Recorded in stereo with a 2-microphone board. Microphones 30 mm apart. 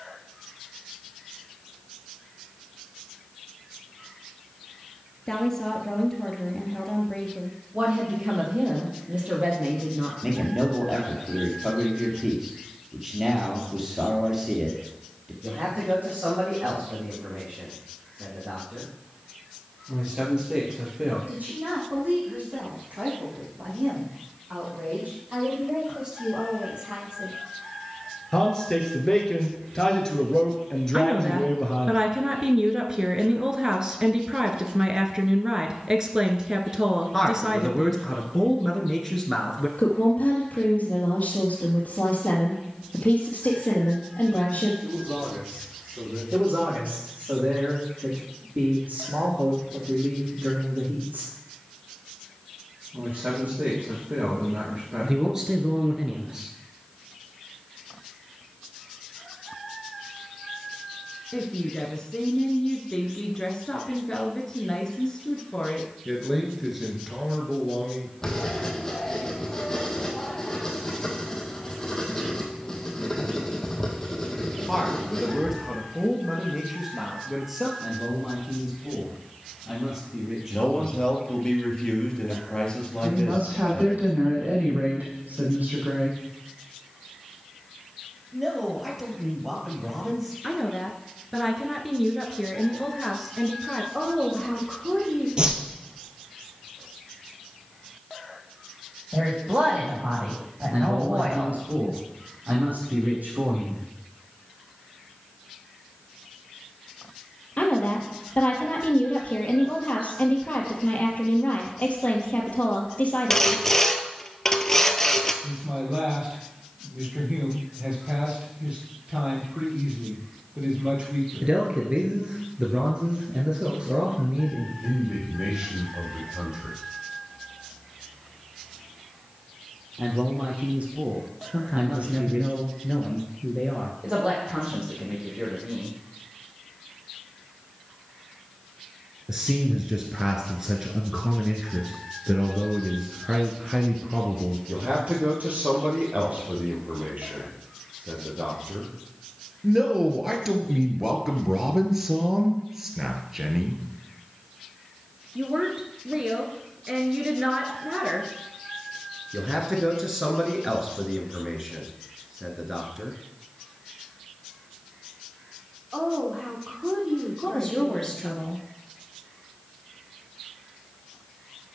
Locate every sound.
5.3 s a woman speaking: 15° left (ahead or behind), 1.7 m
7.7 s a woman speaking: 50° right (ahead or behind), 3 m
10.2 s a man speaking: 15° right (ahead or behind), 2.5 m
15.4 s a man speaking: 70° right (ahead or behind), 4.5 m
19.9 s a man speaking: 30° right (ahead or behind), 3 m
21.3 s a woman speaking: 70° right (ahead or behind), 4.5 m
25.3 s a woman speaking: 30° right (ahead or behind), 2.5 m
28.3 s a man speaking: 15° left (ahead or behind), 1.7 m
30.9 s a woman speaking: 25° right (ahead or behind), 1.2 m
37.1 s a man speaking: 5° left (ahead or behind), 1.2 m
39.8 s a woman speaking: 60° left (ahead or behind), 2 m
44.8 s a man speaking: 70° right (ahead or behind), 5 m
46.3 s a man speaking: 75° right (ahead or behind), 5 m
52.9 s a man speaking: 70° right (ahead or behind), 4 m
55.0 s a man speaking: 20° right (ahead or behind), 1.4 m
61.3 s a woman speaking: 15° left (ahead or behind), 1.2 m
66.0 s a man speaking: 5° right (ahead or behind), 1.9 m
68.2 s writing: 15° left (ahead or behind), 1.9 m
74.7 s a man speaking: 5° right (ahead or behind), 1.8 m
77.8 s a man speaking: 20° right (ahead or behind), 3 m
80.5 s a man speaking: 25° left (ahead or behind), 2.5 m
83.0 s a woman speaking: 75° right (ahead or behind), 4 m
88.3 s a man speaking: 5° right (ahead or behind), 2.5 m
90.4 s a woman speaking: 5° right (ahead or behind), 1.6 m
93.9 s a woman speaking: 20° right (ahead or behind), 4 m
95.4 s a whoosh: 30° right (ahead or behind), 1.4 m
99.1 s a woman speaking: 50° right (ahead or behind), 4.5 m
100.7 s a man speaking: 70° right (ahead or behind), 3.5 m
107.6 s a woman speaking: 55° left (ahead or behind), 2 m
113.3 s sawing: 15° left (ahead or behind), 0.7 m
115.4 s a man speaking: 40° right (ahead or behind), 3 m
121.4 s a man speaking: 35° right (ahead or behind), 1.5 m
124.8 s a man speaking: 30° right (ahead or behind), 4 m
130.0 s a man speaking: 50° right (ahead or behind), 1.9 m
131.5 s a man speaking: 10° left (ahead or behind), 1.5 m
134.0 s a man speaking: 35° right (ahead or behind), 3.5 m
139.3 s a man speaking: 20° right (ahead or behind), 1.2 m
144.7 s a man speaking: 55° right (ahead or behind), 3 m
149.6 s a man speaking: 10° right (ahead or behind), 1.5 m
155.3 s a woman speaking: 25° right (ahead or behind), 1.3 m
159.3 s a man speaking: 15° right (ahead or behind), 1.6 m
165.9 s a woman speaking: 25° right (ahead or behind), 3 m
167.4 s a woman speaking: 10° left (ahead or behind), 1.4 m